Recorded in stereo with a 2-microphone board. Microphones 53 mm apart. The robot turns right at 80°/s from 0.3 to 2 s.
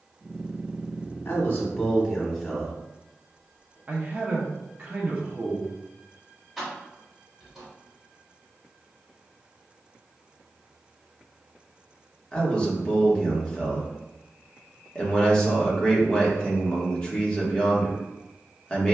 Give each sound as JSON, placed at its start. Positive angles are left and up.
{"t": 1.2, "sound": "a man speaking", "side_deg": 40, "distance_m": 1.0}
{"t": 3.9, "sound": "a man speaking", "side_deg": -30, "distance_m": 0.6}
{"t": 6.6, "sound": "keys jangling", "side_deg": 5, "distance_m": 1.7}
{"t": 12.3, "sound": "a man speaking", "side_deg": 20, "distance_m": 1.1}